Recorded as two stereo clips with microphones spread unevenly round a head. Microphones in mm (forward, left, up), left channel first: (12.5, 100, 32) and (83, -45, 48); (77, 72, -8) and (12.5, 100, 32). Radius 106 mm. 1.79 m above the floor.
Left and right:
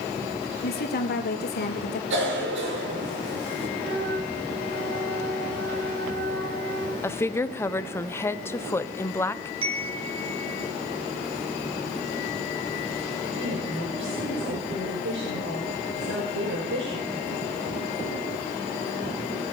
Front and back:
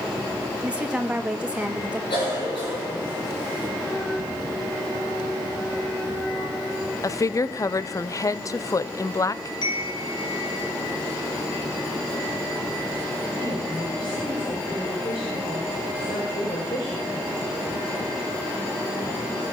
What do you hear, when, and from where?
0.6 s a woman speaking: 90° left, 2.5 m
2.1 s a cough: 70° right, 6 m
3.8 s a flute: 110° right, 8.5 m
7.0 s a woman speaking: 40° left, 0.8 m
9.6 s a chime: 65° right, 1.5 m
13.3 s a woman speaking: 70° right, 6 m